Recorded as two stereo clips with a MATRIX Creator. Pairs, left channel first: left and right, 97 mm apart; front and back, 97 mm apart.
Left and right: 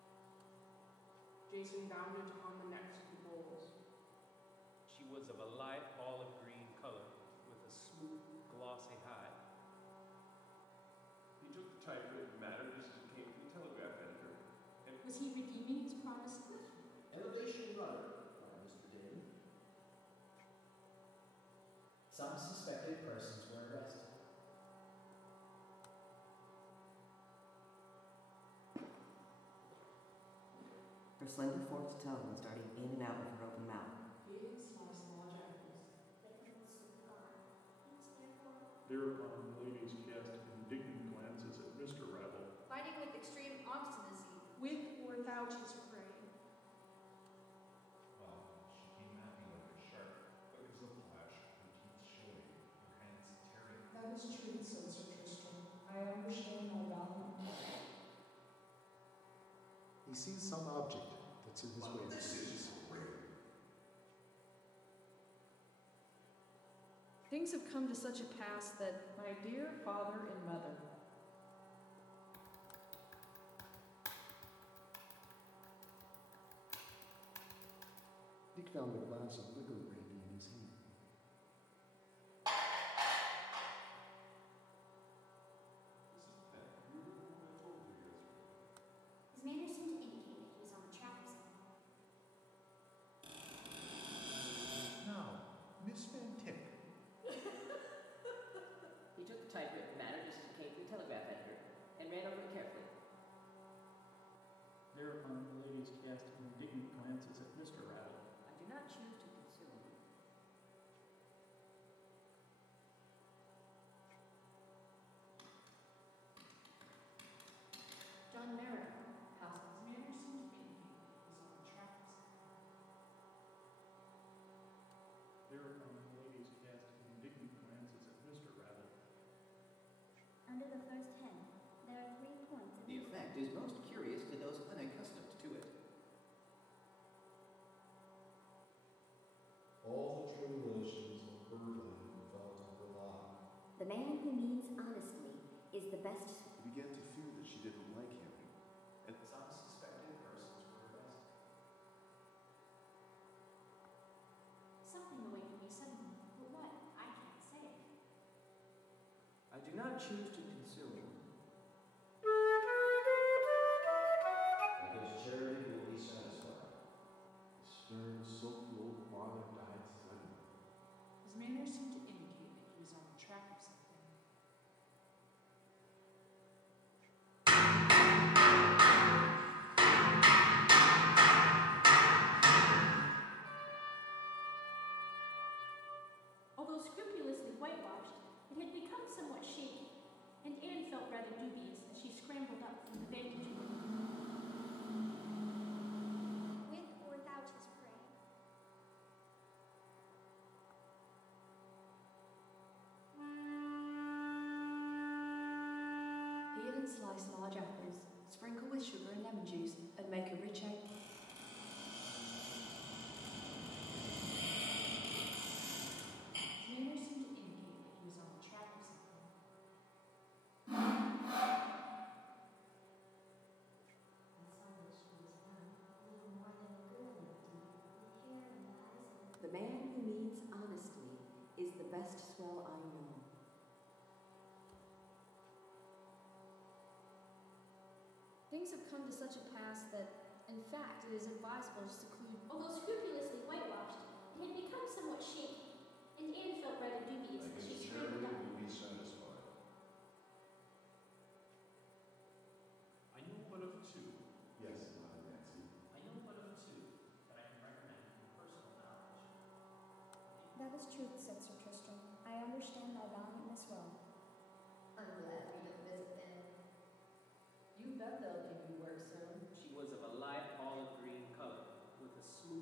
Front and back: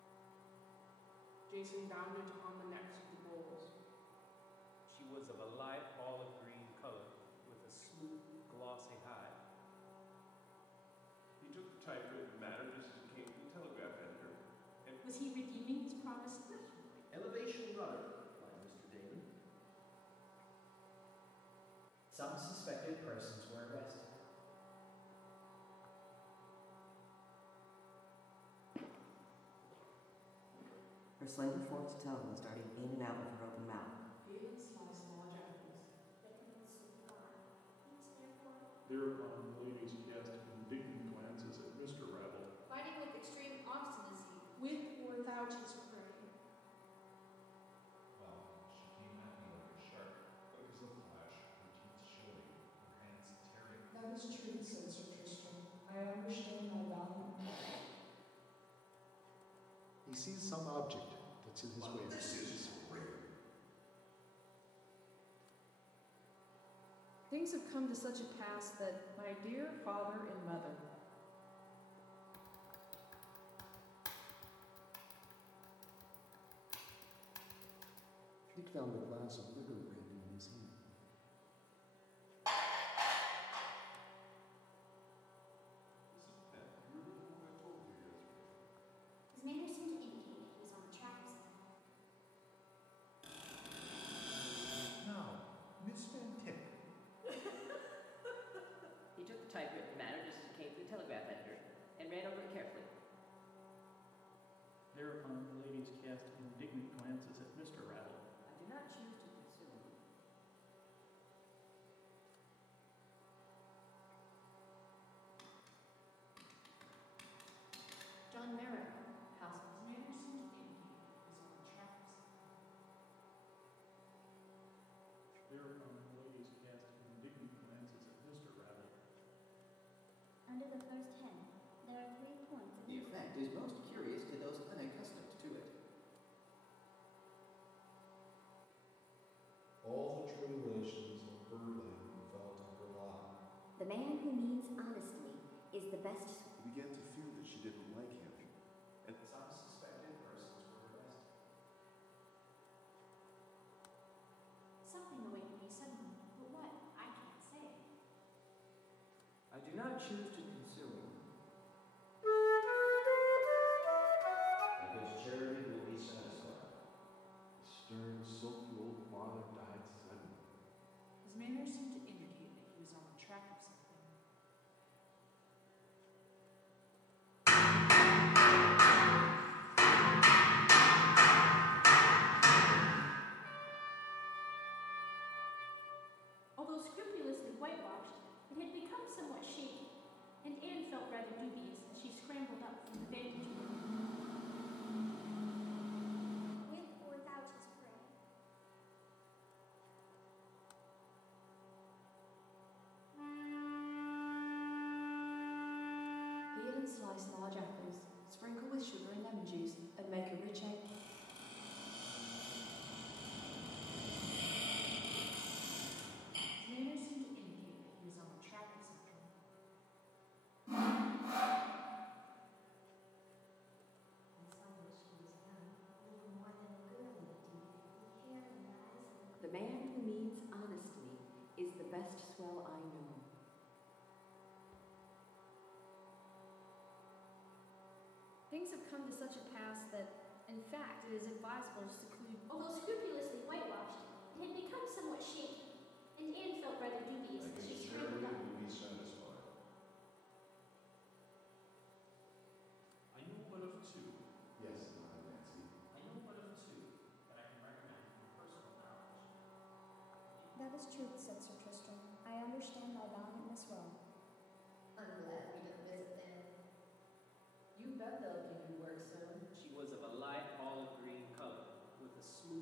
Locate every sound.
1.5 s a woman speaking: 135° left, 1.2 m
4.9 s a man speaking: 20° left, 0.6 m
11.4 s a man speaking: 60° right, 1.3 m
15.0 s a woman speaking: 70° left, 1.2 m
16.5 s a man speaking: 105° left, 2 m
22.1 s a man speaking: 110° left, 1.7 m
28.8 s footsteps: 115° right, 0.6 m; by 30.8 s 70° right, 1.5 m
31.2 s a man speaking: 35° left, 0.9 m
34.2 s a woman speaking: 125° left, 3 m
36.2 s a woman speaking: 130° right, 2.5 m
38.9 s a man speaking: 160° left, 1.3 m
42.7 s a woman speaking: straight behind, 1.6 m
44.6 s a woman speaking: 170° left, 1.3 m
48.1 s a man speaking: 160° left, 1.8 m
53.9 s a woman speaking: 155° left, 3 m
57.4 s a zipper: 80° right, 1.5 m
60.1 s a man speaking: 110° left, 0.7 m
61.8 s a man speaking: 140° left, 3 m
67.3 s a woman speaking: straight behind, 0.6 m
69.2 s a woman speaking: 140° left, 0.6 m
72.3 s typing on a keyboard: 40° left, 0.6 m
78.5 s a man speaking: 150° right, 0.8 m
82.5 s dishes clattering: 130° right, 2 m
86.1 s a man speaking: 70° right, 1.8 m
89.3 s a woman speaking: 140° right, 1.8 m
93.2 s a squeak: 100° right, 1.1 m
95.0 s a man speaking: 25° right, 0.8 m
97.2 s a giggle: 120° left, 1.2 m
99.2 s a man speaking: 105° right, 0.8 m
104.9 s a man speaking: 70° left, 0.9 m
108.5 s a man speaking: 15° right, 0.9 m
115.4 s tapping: 95° right, 1.5 m
118.3 s a woman speaking: 90° right, 1.5 m
119.7 s a woman speaking: 155° right, 3 m
125.5 s a man speaking: 155° right, 1.4 m
130.5 s a woman speaking: 150° left, 0.9 m
132.9 s a man speaking: 170° right, 1.0 m
139.8 s a man speaking: 95° left, 3 m
143.8 s a woman speaking: 140° left, 0.7 m
146.6 s a man speaking: 140° left, 0.6 m
149.2 s a man speaking: straight behind, 3 m
154.8 s a woman speaking: 125° left, 1.3 m
159.5 s a man speaking: 120° right, 1.2 m
162.2 s a flute: 20° left, 0.6 m
164.8 s a man speaking: 125° left, 2 m
167.6 s a man speaking: 100° right, 1.0 m
171.2 s a woman speaking: 115° right, 1.1 m
177.5 s hammering: 60° right, 0.6 m
183.4 s a trumpet: 100° left, 2 m
186.6 s a woman speaking: 45° left, 1.0 m
192.9 s a microwave: 100° right, 1.2 m
196.7 s a woman speaking: 15° left, 0.8 m
203.1 s a flute: 100° right, 1.8 m
206.5 s a woman speaking: 170° right, 1.1 m
210.8 s a squeak: 145° right, 1.7 m
216.6 s a woman speaking: 115° left, 2 m
220.7 s sawing: 130° right, 3 m
224.4 s a woman speaking: 130° left, 2.5 m
229.4 s a woman speaking: 65° right, 0.7 m
234.7 s a cupboard door: 100° left, 0.8 m
238.5 s a woman speaking: 115° right, 0.7 m
242.5 s a woman speaking: 130° left, 1.7 m
247.4 s a man speaking: 145° right, 2.5 m
253.1 s a man speaking: 165° right, 1.7 m
254.6 s a man speaking: 145° right, 1.6 m
255.9 s a man speaking: 155° left, 3 m
260.6 s a woman speaking: 40° left, 0.7 m
265.0 s a woman speaking: 150° left, 2.5 m
267.8 s a woman speaking: 125° right, 2 m
269.5 s a man speaking: 150° left, 1.1 m